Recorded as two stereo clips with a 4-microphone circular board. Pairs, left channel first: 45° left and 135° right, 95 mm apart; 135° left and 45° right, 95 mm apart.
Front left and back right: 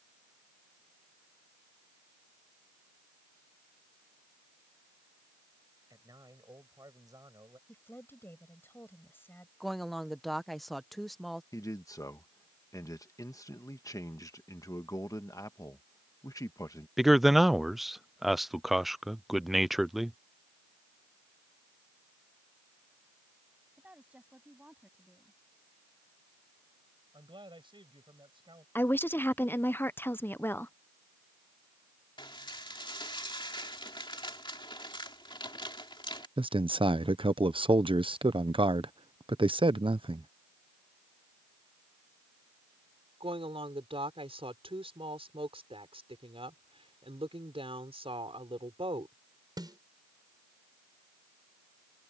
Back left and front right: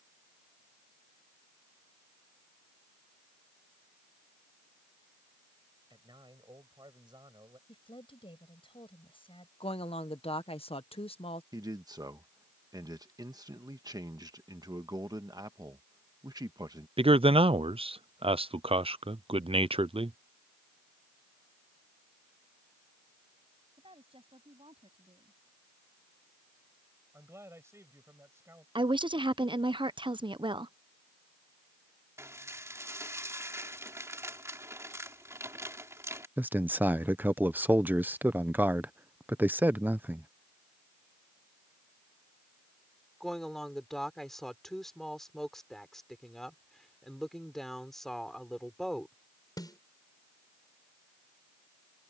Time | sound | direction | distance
5.9 | a man speaking | 85° right | ?
7.7 | a woman speaking | 110° left | ?
9.6 | a woman speaking | 135° left | ?
11.5 | a man speaking | 5° right | ?
17.0 | a man speaking | 45° right | ?
23.8 | a woman speaking | 60° right | ?
27.1 | a man speaking | 105° right | ?
28.8 | a woman speaking | 20° right | ?
32.2 | dishes clattering | 15° left | ?
36.4 | a man speaking | 115° right | ?
43.2 | a woman speaking | 140° right | ?
49.6 | a snare drum | straight behind | ?